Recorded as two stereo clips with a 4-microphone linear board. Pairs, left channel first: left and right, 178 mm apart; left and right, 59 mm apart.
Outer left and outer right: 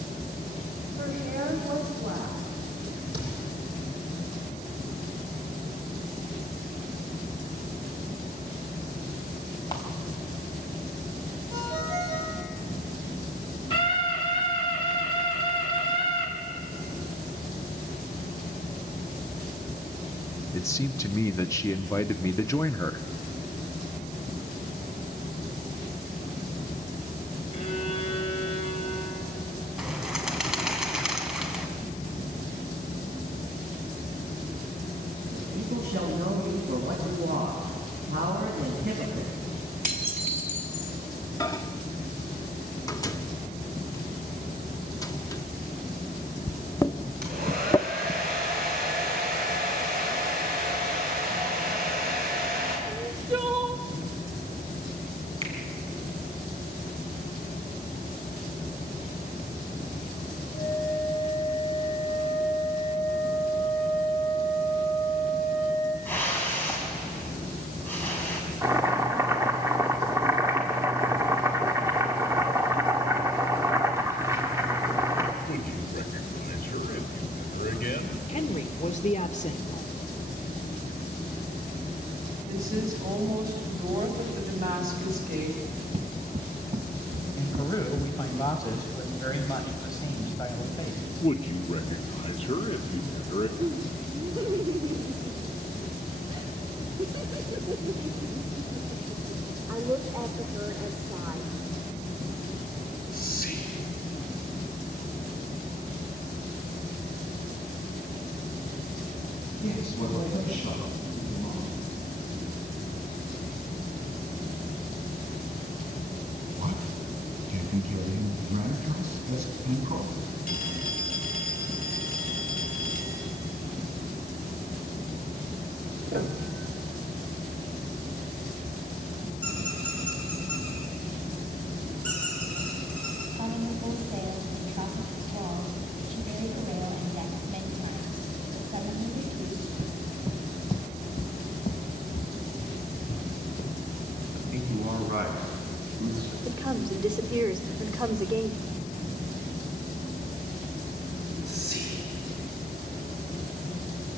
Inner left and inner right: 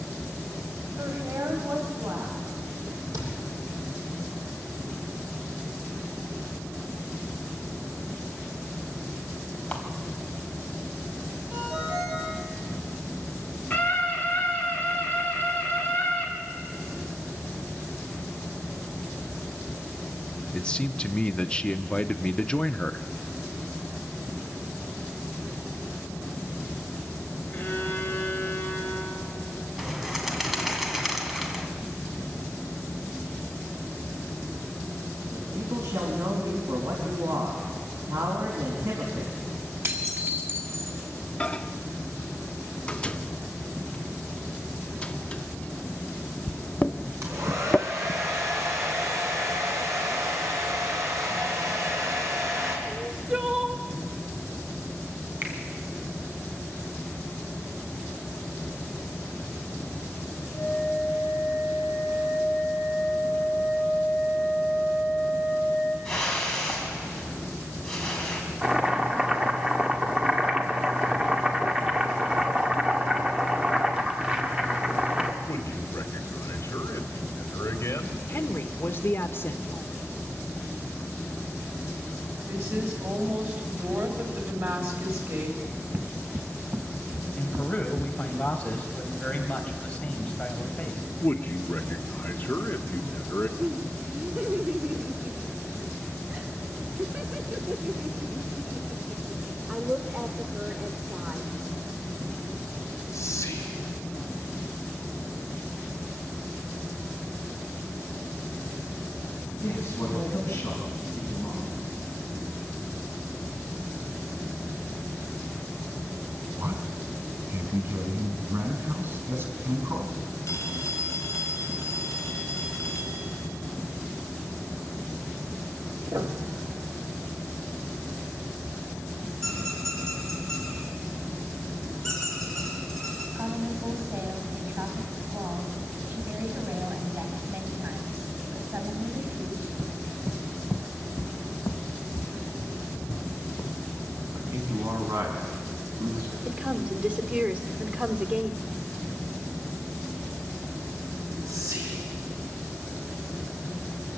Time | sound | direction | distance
1.0 | a woman speaking | 70° right (ahead or behind) | 3.5 m
2.9 | a crack | 80° right | 8.5 m
9.7 | a clap | 25° left (ahead or behind) | 3 m
11.5 | a ringtone | 20° right (ahead or behind) | 8.5 m
13.7 | a scream | 35° left (ahead or behind) | 5.5 m
20.5 | a man speaking | 20° left (ahead or behind) | 0.6 m
27.5 | a violin | 35° left (ahead or behind) | 3.5 m
29.8 | a bird | 5° right (ahead or behind) | 2 m
35.3 | a man speaking | 80° right | 4.5 m
39.8 | dishes clattering | 50° right (ahead or behind) | 1.9 m
41.4 | a microwave | 20° left (ahead or behind) | 0.6 m
47.2 | a hair dryer | 60° right (ahead or behind) | 4.5 m
52.9 | crying | 30° right (ahead or behind) | 1.9 m
55.4 | a finger snap | 35° right (ahead or behind) | 4 m
60.5 | a flute | 40° left (ahead or behind) | 5.5 m
66.0 | a whoosh | 10° left (ahead or behind) | 4.5 m
68.6 | boiling | 15° right (ahead or behind) | 1.7 m
75.4 | a man speaking | 65° left (ahead or behind) | 2.5 m
78.3 | a woman speaking | 45° left (ahead or behind) | 1.6 m
82.5 | a woman speaking | 65° right (ahead or behind) | 3 m
85.8 | footsteps | 30° right (ahead or behind) | 0.6 m
87.4 | a man speaking | 25° left (ahead or behind) | 3 m
91.2 | a man speaking | 40° left (ahead or behind) | 1.0 m
93.6 | laughter | 25° right (ahead or behind) | 1.7 m
99.7 | a woman speaking | 20° right (ahead or behind) | 1.4 m
103.1 | whispering | 60° left (ahead or behind) | 4.5 m
109.6 | a man speaking | 35° left (ahead or behind) | 5 m
116.6 | a man speaking | 50° right (ahead or behind) | 4 m
120.5 | a phone ringing | 70° left (ahead or behind) | 2.5 m
126.1 | a piano | 85° right | 1.1 m
129.4 | a squeak | 10° left (ahead or behind) | 5.5 m
133.3 | a woman speaking | 50° right (ahead or behind) | 3.5 m
139.8 | footsteps | 45° right (ahead or behind) | 0.8 m
144.3 | a man speaking | 80° right | 5.5 m
146.4 | a woman speaking | 30° right (ahead or behind) | 1.7 m
151.4 | whispering | 80° right | 7 m